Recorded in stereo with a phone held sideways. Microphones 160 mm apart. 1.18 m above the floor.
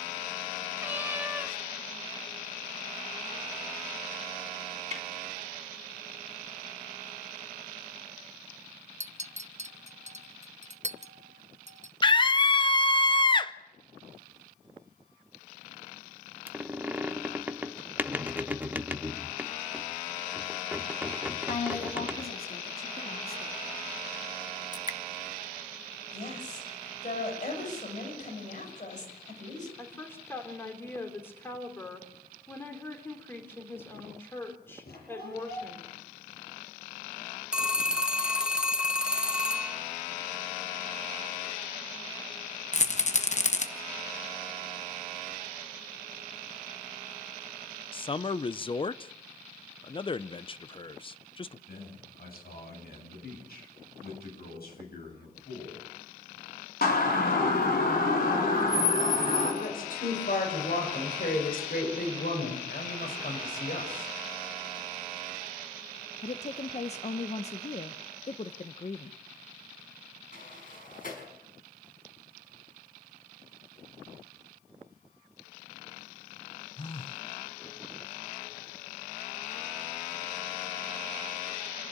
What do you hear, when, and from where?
0.8 s a cat meowing: 15° right (ahead or behind), 1.1 m
4.9 s a snare drum: 45° right (ahead or behind), 3.5 m
9.0 s a clink: 45° right (ahead or behind), 0.7 m
12.0 s a scream: 30° left (ahead or behind), 0.8 m
16.5 s a squeak: 10° right (ahead or behind), 0.7 m
21.5 s a woman speaking: 65° left (ahead or behind), 3 m
24.7 s dripping: 25° right (ahead or behind), 1.0 m
26.1 s a woman speaking: 55° left (ahead or behind), 7.5 m
29.8 s a woman speaking: 15° left (ahead or behind), 4 m
34.9 s a squeak: 85° left, 7.5 m
37.5 s a phone ringing: 5° right (ahead or behind), 0.7 m
42.7 s a rattle: 45° left (ahead or behind), 1.0 m
47.9 s a man speaking: 35° left (ahead or behind), 0.5 m
51.7 s a man speaking: 70° left (ahead or behind), 9.5 m
56.8 s a siren: 75° left (ahead or behind), 4 m; by 59.5 s 60° left (ahead or behind), 6 m
59.6 s a woman speaking: 60° left (ahead or behind), 6 m
62.7 s a man speaking: 70° left (ahead or behind), 5.5 m
66.2 s a woman speaking: 45° left (ahead or behind), 0.8 m
70.3 s a sliding door: 60° left (ahead or behind), 4.5 m
76.8 s a phone buzzing: 35° left (ahead or behind), 0.7 m